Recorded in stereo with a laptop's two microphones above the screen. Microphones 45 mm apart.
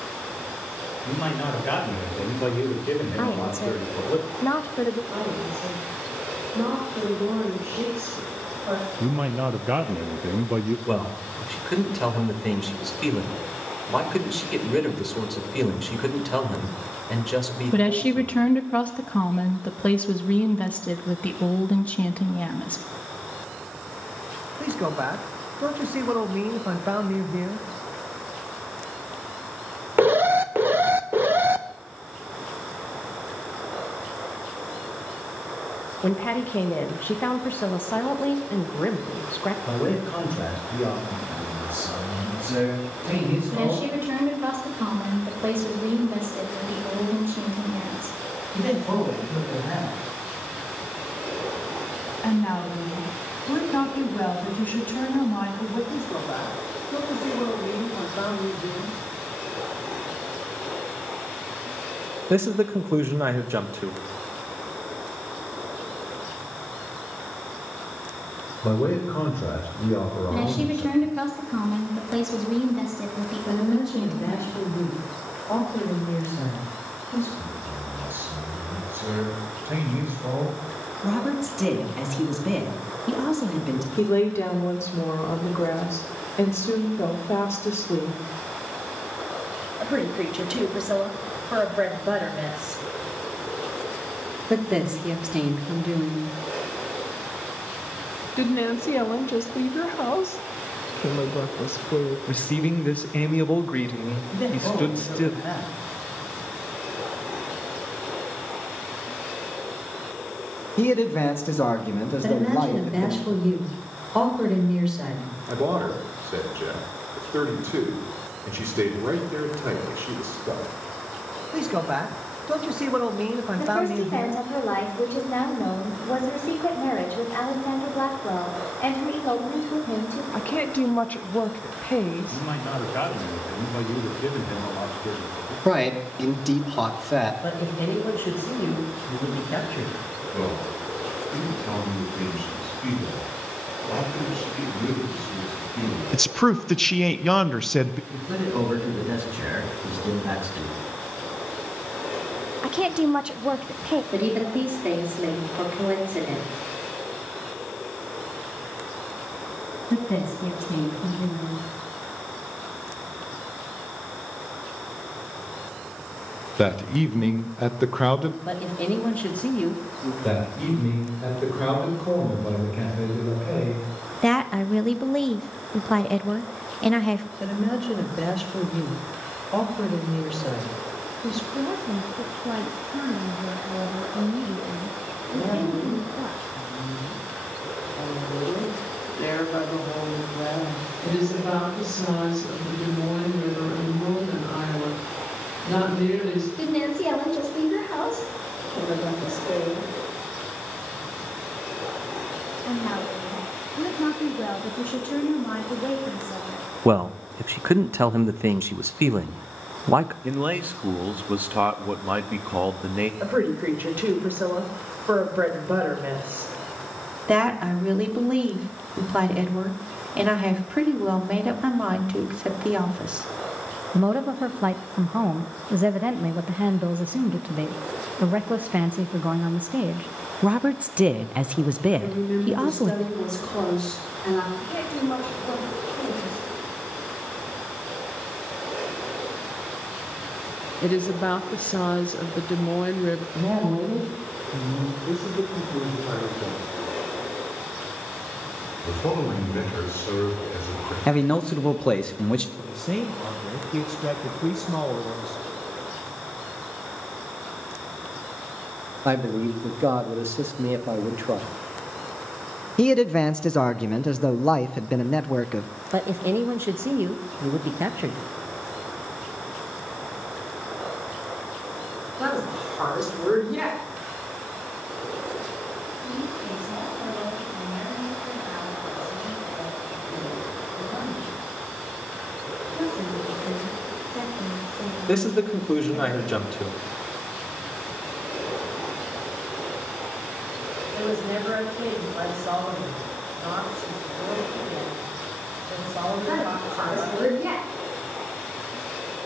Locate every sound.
1.1 s a man speaking: 35° left (ahead or behind), 4 m; by 4.2 s 80° left, 3 m
3.2 s a woman speaking: 65° left (ahead or behind), 1.2 m
5.1 s a woman speaking: 75° right (ahead or behind), 4.5 m
9.0 s a man speaking: 35° right (ahead or behind), 0.7 m
10.9 s a man speaking: 5° left (ahead or behind), 3.5 m
17.7 s a woman speaking: 35° left (ahead or behind), 1.5 m
24.6 s a man speaking: 45° right (ahead or behind), 1.5 m
30.0 s an alarm: 50° right (ahead or behind), 0.7 m
36.0 s a woman speaking: 50° left (ahead or behind), 1.3 m
39.6 s a man speaking: 30° left (ahead or behind), 4 m
41.1 s a man speaking: 45° right (ahead or behind), 9 m
43.5 s a woman speaking: 60° right (ahead or behind), 4.5 m
48.5 s a man speaking: 5° right (ahead or behind), 7 m
52.2 s a woman speaking: 40° left (ahead or behind), 7 m
55.9 s a man speaking: 75° left (ahead or behind), 3.5 m
62.3 s a man speaking: 65° right (ahead or behind), 1.1 m
68.6 s a man speaking: 70° left (ahead or behind), 3.5 m
70.3 s a woman speaking: 10° right (ahead or behind), 2 m
73.5 s a woman speaking: 85° left, 4 m
77.4 s a man speaking: 55° right (ahead or behind), 8 m
81.0 s a woman speaking: centre (ahead or behind), 2.5 m
84.0 s a woman speaking: 80° left, 2.5 m
89.8 s a woman speaking: 20° right (ahead or behind), 2.5 m
94.5 s a woman speaking: 20° right (ahead or behind), 2.5 m
98.4 s a woman speaking: 65° left (ahead or behind), 1.0 m
102.3 s a man speaking: 35° left (ahead or behind), 1.4 m
104.3 s a man speaking: 50° left (ahead or behind), 5.5 m
110.8 s a man speaking: 55° left (ahead or behind), 1.7 m
112.2 s a woman speaking: 15° right (ahead or behind), 3 m
115.5 s a man speaking: 75° right (ahead or behind), 2.5 m
121.5 s a man speaking: 25° right (ahead or behind), 1.4 m
123.6 s a woman speaking: 60° left (ahead or behind), 3 m
130.3 s a woman speaking: 40° left (ahead or behind), 1.5 m
132.3 s a man speaking: 70° left (ahead or behind), 3 m
135.7 s a man speaking: centre (ahead or behind), 2.5 m
137.4 s a woman speaking: 55° left (ahead or behind), 7 m
140.3 s a man speaking: 10° left (ahead or behind), 10 m
146.1 s a man speaking: 10° left (ahead or behind), 0.7 m
148.1 s a man speaking: 60° right (ahead or behind), 7.5 m
152.6 s a woman speaking: 20° right (ahead or behind), 0.7 m
154.1 s a woman speaking: 45° right (ahead or behind), 3.5 m
159.9 s a woman speaking: 60° left (ahead or behind), 8 m
166.6 s a man speaking: 5° right (ahead or behind), 0.7 m
168.4 s a woman speaking: 35° left (ahead or behind), 2.5 m
170.2 s a man speaking: 5° left (ahead or behind), 3.5 m
174.2 s a woman speaking: 10° left (ahead or behind), 0.6 m
177.4 s a woman speaking: 5° left (ahead or behind), 6 m
181.5 s a woman speaking: 60° right (ahead or behind), 1.7 m
185.3 s a woman speaking: 75° left (ahead or behind), 3 m
191.0 s a woman speaking: 10° left (ahead or behind), 9.5 m
196.6 s a woman speaking: 20° left (ahead or behind), 4 m
202.7 s a woman speaking: 45° left (ahead or behind), 1.5 m
206.8 s a man speaking: 65° right (ahead or behind), 0.6 m
210.2 s a man speaking: 40° right (ahead or behind), 1.2 m
213.2 s a woman speaking: 50° right (ahead or behind), 3.5 m
217.3 s a woman speaking: 25° right (ahead or behind), 1.9 m
223.9 s a woman speaking: 40° right (ahead or behind), 1.1 m
230.4 s a woman speaking: 25° right (ahead or behind), 0.6 m
231.9 s a woman speaking: 20° left (ahead or behind), 3.5 m
234.5 s a woman speaking: 55° left (ahead or behind), 5.5 m
240.8 s a woman speaking: 30° left (ahead or behind), 0.8 m
243.3 s a woman speaking: 35° right (ahead or behind), 1.8 m
245.1 s a man speaking: 5° right (ahead or behind), 2.5 m
248.8 s a man speaking: 75° left (ahead or behind), 4.5 m
251.1 s a man speaking: 25° left (ahead or behind), 0.7 m
252.6 s a man speaking: 10° left (ahead or behind), 1.1 m
259.1 s a man speaking: 65° right (ahead or behind), 1.3 m
262.8 s a man speaking: 20° left (ahead or behind), 0.6 m
265.9 s a woman speaking: 60° right (ahead or behind), 1.2 m
272.2 s a woman speaking: 15° right (ahead or behind), 4 m
276.0 s a woman speaking: 30° right (ahead or behind), 9 m
282.8 s a woman speaking: 10° right (ahead or behind), 4.5 m
285.1 s a man speaking: 15° left (ahead or behind), 3 m
290.9 s a woman speaking: 85° right, 5.5 m
296.3 s a woman speaking: 55° right (ahead or behind), 9 m